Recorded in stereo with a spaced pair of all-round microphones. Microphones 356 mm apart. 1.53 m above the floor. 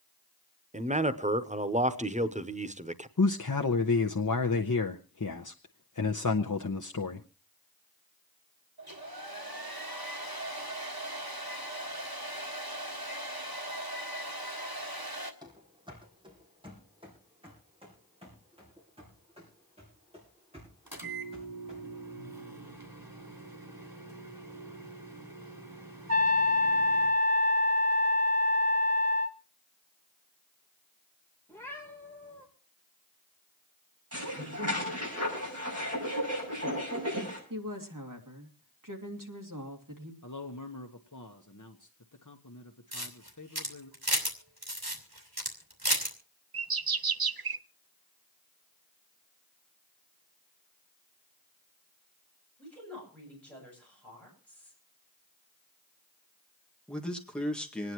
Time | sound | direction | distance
0.7 | a man speaking | 20° right (ahead or behind) | 0.8 m
3.2 | a man speaking | 60° left (ahead or behind) | 0.8 m
8.8 | a hair dryer | 75° right (ahead or behind) | 1.7 m
15.4 | running footsteps | 10° right (ahead or behind) | 3.5 m
20.9 | a microwave | 80° right | 3 m
26.1 | a trumpet | 45° right (ahead or behind) | 0.9 m
31.5 | a cat meowing | 5° left (ahead or behind) | 3 m
34.1 | dishes clattering | 45° right (ahead or behind) | 7.5 m
37.5 | a woman speaking | 60° right (ahead or behind) | 2.5 m
40.2 | a man speaking | 55° left (ahead or behind) | 1.2 m
42.9 | a camera shutter | 85° right | 2.5 m
46.5 | a bird | 80° right | 0.6 m
52.6 | a woman speaking | 5° left (ahead or behind) | 8 m
56.9 | a man speaking | centre (ahead or behind) | 1.9 m